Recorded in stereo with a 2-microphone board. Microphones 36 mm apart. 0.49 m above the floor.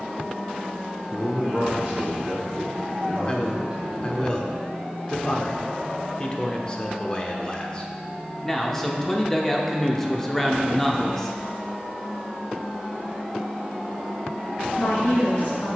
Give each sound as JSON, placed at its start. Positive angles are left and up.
{"t": 1.1, "sound": "a man speaking", "side_deg": 0, "distance_m": 0.8}
{"t": 3.3, "sound": "a man speaking", "side_deg": 25, "distance_m": 0.9}
{"t": 8.4, "sound": "a man speaking", "side_deg": 10, "distance_m": 0.8}
{"t": 14.8, "sound": "a woman speaking", "side_deg": 60, "distance_m": 2.5}